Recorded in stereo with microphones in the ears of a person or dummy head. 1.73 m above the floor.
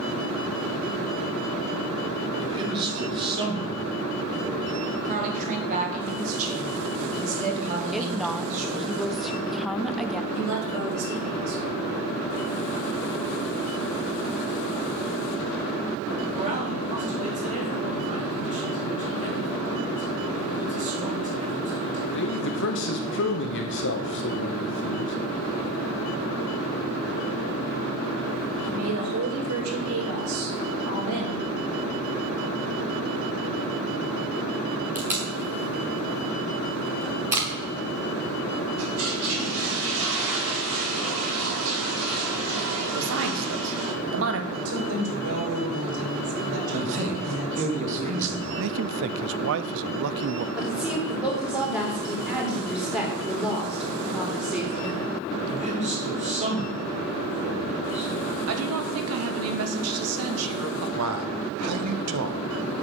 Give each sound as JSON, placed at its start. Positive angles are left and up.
{"t": 2.4, "sound": "a man speaking", "side_deg": -20, "distance_m": 3.0}
{"t": 5.0, "sound": "a woman speaking", "side_deg": -35, "distance_m": 3.5}
{"t": 7.9, "sound": "a woman speaking", "side_deg": 0, "distance_m": 0.8}
{"t": 10.3, "sound": "a woman speaking", "side_deg": -85, "distance_m": 5.5}
{"t": 16.3, "sound": "a man speaking", "side_deg": -40, "distance_m": 4.5}
{"t": 22.1, "sound": "a man speaking", "side_deg": 65, "distance_m": 2.0}
{"t": 28.6, "sound": "a woman speaking", "side_deg": -75, "distance_m": 6.5}
{"t": 35.0, "sound": "tape being pulled", "side_deg": -10, "distance_m": 3.0}
{"t": 38.8, "sound": "a toilet flushing", "side_deg": -70, "distance_m": 6.5}
{"t": 42.9, "sound": "a woman speaking", "side_deg": -65, "distance_m": 1.9}
{"t": 44.5, "sound": "a woman speaking", "side_deg": -80, "distance_m": 6.5}
{"t": 46.7, "sound": "a man speaking", "side_deg": -35, "distance_m": 2.5}
{"t": 48.6, "sound": "a man speaking", "side_deg": -60, "distance_m": 0.7}
{"t": 50.6, "sound": "a woman speaking", "side_deg": 0, "distance_m": 4.0}
{"t": 55.5, "sound": "a man speaking", "side_deg": -35, "distance_m": 4.0}
{"t": 58.5, "sound": "a woman speaking", "side_deg": -75, "distance_m": 2.0}
{"t": 61.0, "sound": "a man speaking", "side_deg": -80, "distance_m": 1.6}